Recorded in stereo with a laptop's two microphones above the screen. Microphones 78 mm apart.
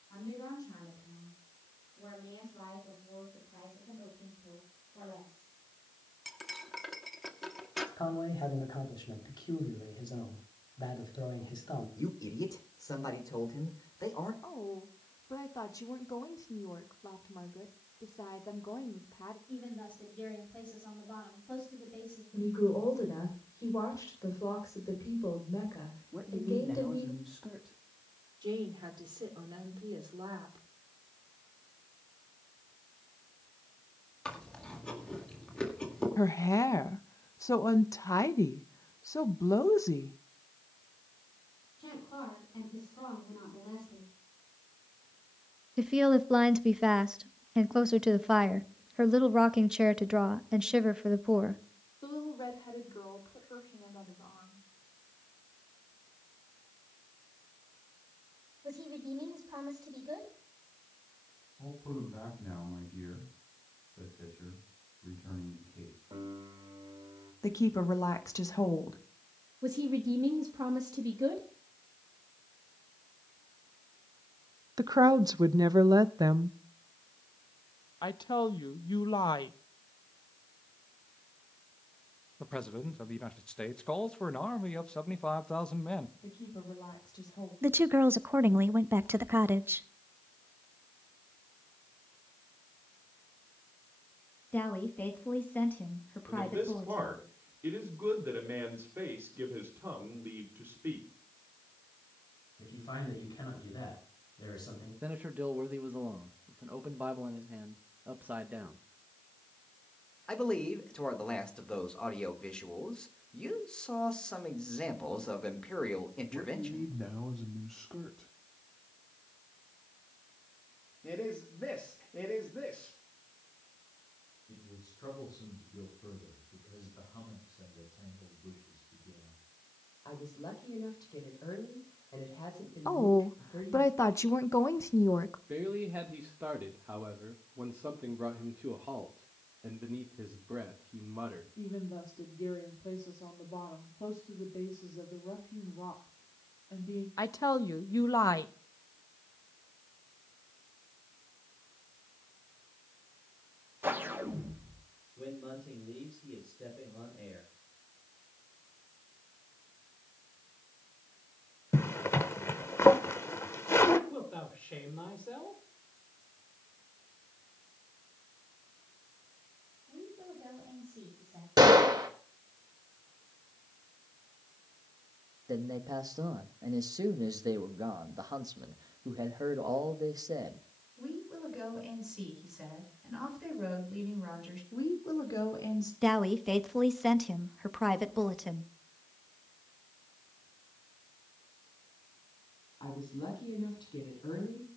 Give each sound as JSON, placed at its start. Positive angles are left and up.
{"t": 0.1, "sound": "a woman speaking", "side_deg": 50, "distance_m": 8.5}
{"t": 6.2, "sound": "cutlery clinking", "side_deg": 0, "distance_m": 0.9}
{"t": 8.0, "sound": "a man speaking", "side_deg": 75, "distance_m": 3.0}
{"t": 12.0, "sound": "a man speaking", "side_deg": 55, "distance_m": 3.0}
{"t": 14.4, "sound": "a woman speaking", "side_deg": 50, "distance_m": 1.2}
{"t": 19.5, "sound": "a woman speaking", "side_deg": 15, "distance_m": 7.0}
{"t": 22.3, "sound": "a woman speaking", "side_deg": 45, "distance_m": 3.5}
{"t": 26.1, "sound": "a man speaking", "side_deg": -5, "distance_m": 1.6}
{"t": 28.4, "sound": "a woman speaking", "side_deg": -80, "distance_m": 2.5}
{"t": 34.2, "sound": "chewing", "side_deg": 10, "distance_m": 1.9}
{"t": 36.2, "sound": "a woman speaking", "side_deg": 45, "distance_m": 0.5}
{"t": 41.8, "sound": "a woman speaking", "side_deg": 70, "distance_m": 9.5}
{"t": 45.8, "sound": "a woman speaking", "side_deg": -10, "distance_m": 0.8}
{"t": 52.0, "sound": "a woman speaking", "side_deg": 70, "distance_m": 2.5}
{"t": 58.6, "sound": "a woman speaking", "side_deg": -55, "distance_m": 6.0}
{"t": 61.6, "sound": "a man speaking", "side_deg": 25, "distance_m": 7.0}
{"t": 66.1, "sound": "a piano", "side_deg": -85, "distance_m": 2.0}
{"t": 67.4, "sound": "a woman speaking", "side_deg": 45, "distance_m": 1.0}
{"t": 69.6, "sound": "a woman speaking", "side_deg": -50, "distance_m": 1.1}
{"t": 74.8, "sound": "a woman speaking", "side_deg": -55, "distance_m": 0.5}
{"t": 78.0, "sound": "a woman speaking", "side_deg": 70, "distance_m": 0.6}
{"t": 82.4, "sound": "a man speaking", "side_deg": 10, "distance_m": 0.6}
{"t": 86.2, "sound": "a woman speaking", "side_deg": 75, "distance_m": 4.5}
{"t": 87.6, "sound": "a woman speaking", "side_deg": -30, "distance_m": 0.6}
{"t": 94.5, "sound": "a woman speaking", "side_deg": 25, "distance_m": 1.1}
{"t": 96.3, "sound": "a man speaking", "side_deg": -30, "distance_m": 2.5}
{"t": 102.6, "sound": "a man speaking", "side_deg": 70, "distance_m": 5.5}
{"t": 105.0, "sound": "a man speaking", "side_deg": -25, "distance_m": 0.7}
{"t": 110.3, "sound": "a man speaking", "side_deg": 10, "distance_m": 1.3}
{"t": 116.3, "sound": "a man speaking", "side_deg": 5, "distance_m": 1.6}
{"t": 121.0, "sound": "a man speaking", "side_deg": 15, "distance_m": 1.3}
{"t": 124.5, "sound": "a man speaking", "side_deg": 45, "distance_m": 9.0}
{"t": 130.1, "sound": "a woman speaking", "side_deg": 65, "distance_m": 4.0}
{"t": 132.8, "sound": "a woman speaking", "side_deg": 40, "distance_m": 0.5}
{"t": 135.5, "sound": "a man speaking", "side_deg": -25, "distance_m": 1.2}
{"t": 141.6, "sound": "a woman speaking", "side_deg": 70, "distance_m": 1.6}
{"t": 147.2, "sound": "a woman speaking", "side_deg": 50, "distance_m": 0.6}
{"t": 153.8, "sound": "a whoosh", "side_deg": -25, "distance_m": 0.8}
{"t": 155.2, "sound": "a man speaking", "side_deg": 10, "distance_m": 3.0}
{"t": 161.7, "sound": "a zipper", "side_deg": 35, "distance_m": 1.1}
{"t": 164.1, "sound": "a man speaking", "side_deg": 15, "distance_m": 3.0}
{"t": 169.9, "sound": "a woman speaking", "side_deg": -40, "distance_m": 3.0}
{"t": 171.6, "sound": "a gunshot", "side_deg": -60, "distance_m": 1.6}
{"t": 175.5, "sound": "a man speaking", "side_deg": -50, "distance_m": 1.0}
{"t": 181.0, "sound": "a woman speaking", "side_deg": -5, "distance_m": 4.5}
{"t": 184.7, "sound": "a woman speaking", "side_deg": 55, "distance_m": 2.0}
{"t": 186.0, "sound": "a woman speaking", "side_deg": 0, "distance_m": 0.9}
{"t": 192.8, "sound": "a woman speaking", "side_deg": 80, "distance_m": 8.5}